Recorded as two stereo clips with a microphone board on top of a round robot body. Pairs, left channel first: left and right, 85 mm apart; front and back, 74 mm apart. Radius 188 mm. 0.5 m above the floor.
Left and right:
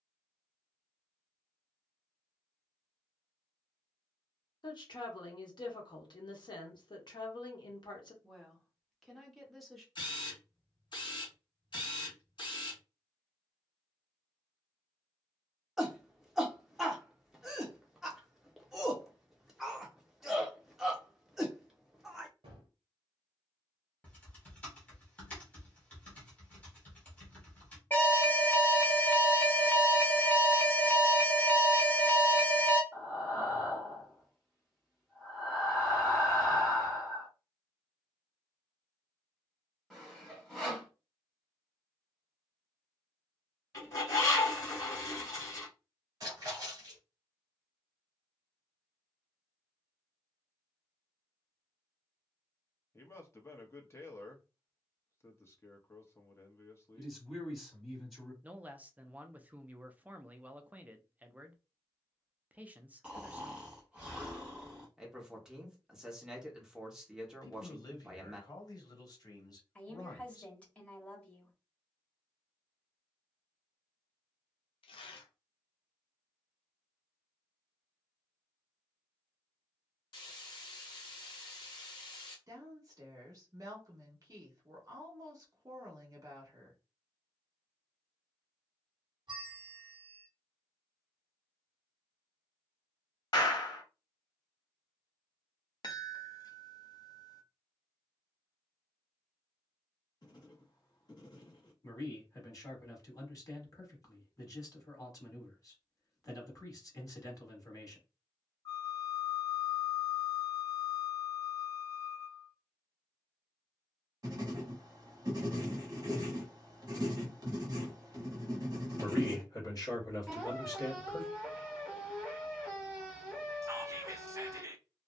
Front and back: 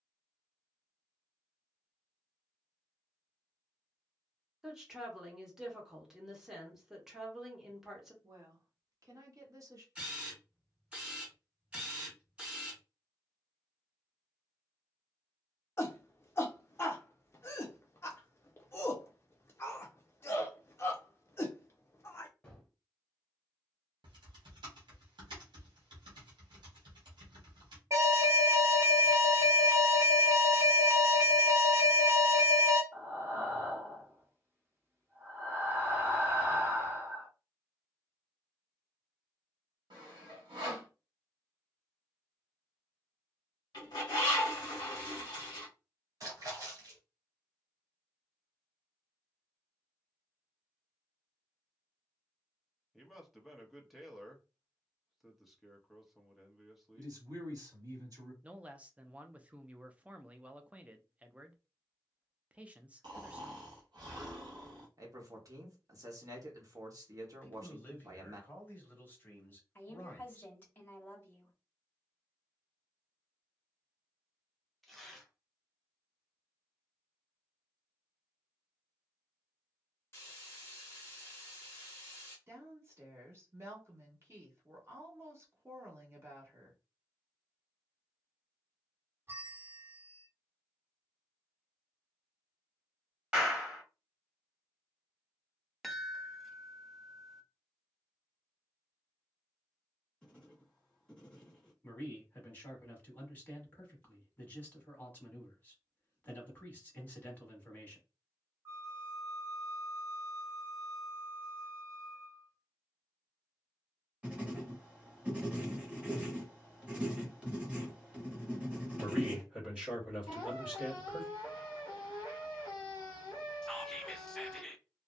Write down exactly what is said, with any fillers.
Such traveling is difficult in the sense that traveling in parts of... Well, can I get this a... He must have been a good tailor, said the Scarecrow somewhat enviously. It is wearisome even to... Re no less than one with whom you were formerly well acquainted, Edward. Patience Featherstone. April fourteenth, assassinated in Ford's Theater, People Washington, by a man. Call these little streams I am runs. Your husband, and I love you. Downstairs, Malcolm and Keith were almost quarreling about her. Marie had been sharp enough to understand perfectly the gist of her aunt's maneuvers, and of the priest's incidental information. Marie had been sharp enough to understand perfectly.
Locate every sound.
4.6 s a woman speaking: 95° left, 1.3 m
8.2 s a woman speaking: straight behind, 1.3 m
9.9 s a camera shutter: 105° left, 1.4 m
15.8 s a shout: 5° right, 0.7 m
22.4 s a gunshot: 80° right, 0.6 m
24.0 s typing on a keyboard: 165° left, 0.9 m
27.9 s an alarm: 150° left, 0.9 m
32.9 s breathing: 165° right, 1.5 m
39.9 s sawing: straight behind, 1.2 m
43.7 s a bird: 35° left, 1.0 m
46.2 s a splash: 140° right, 1.0 m
52.9 s a man speaking: 95° left, 1.1 m
56.9 s a man speaking: 170° right, 1.9 m
58.4 s a man speaking: 135° right, 0.6 m
63.0 s snoring: 165° right, 0.8 m
65.0 s a man speaking: 170° right, 1.3 m
67.4 s a man speaking: 60° left, 1.3 m
69.8 s a woman speaking: 30° left, 1.4 m
74.8 s tearing paper: 90° left, 0.5 m
80.1 s frying: 55° left, 1.0 m
82.5 s a woman speaking: 130° right, 1.1 m
89.3 s a bell: 120° right, 1.0 m
93.3 s a clap: 105° left, 1.5 m
95.8 s a chime: 90° left, 0.8 m
100.2 s writing: 75° left, 1.6 m
101.8 s a man speaking: 60° left, 1.5 m
108.7 s a flute: 130° left, 1.2 m
114.2 s writing: 115° right, 1.5 m
119.0 s a man speaking: 110° left, 1.5 m
120.3 s a squeak: 10° left, 0.8 m
123.6 s whispering: 80° right, 0.7 m